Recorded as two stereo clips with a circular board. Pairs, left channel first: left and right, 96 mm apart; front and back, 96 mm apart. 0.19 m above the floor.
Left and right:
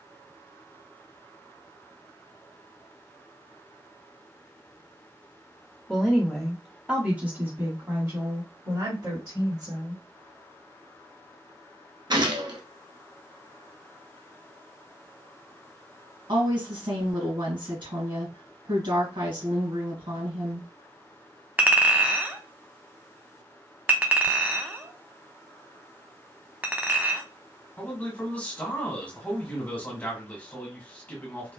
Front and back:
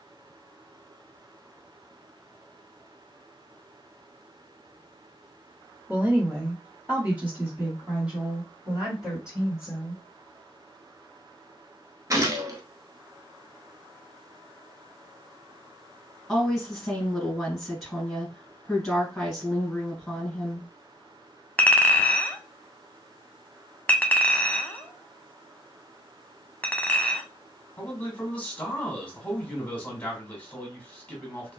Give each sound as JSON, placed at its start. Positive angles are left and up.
{"t": 5.9, "sound": "a woman speaking", "azimuth_deg": 160, "distance_m": 1.6}
{"t": 12.1, "sound": "a gunshot", "azimuth_deg": -125, "distance_m": 0.8}
{"t": 16.3, "sound": "a woman speaking", "azimuth_deg": -85, "distance_m": 2.0}
{"t": 21.6, "sound": "a clink", "azimuth_deg": -40, "distance_m": 0.6}
{"t": 27.8, "sound": "a man speaking", "azimuth_deg": 50, "distance_m": 1.5}